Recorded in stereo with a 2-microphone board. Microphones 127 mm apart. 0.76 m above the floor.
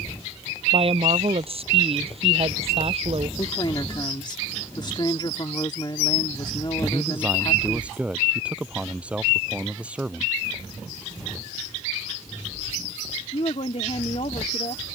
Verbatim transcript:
By a marvel of speed, he had the sash loaf. In plainer terms, the stranger from Rosemary Lane was no other than designed to do us good. He took upon himself the form of a servant. You are going to hand me over to the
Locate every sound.
0.7 s a woman speaking: 50° right (ahead or behind)
3.4 s a woman speaking: 35° left (ahead or behind)
6.8 s a man speaking: 10° right (ahead or behind)
13.3 s a woman speaking: 55° left (ahead or behind)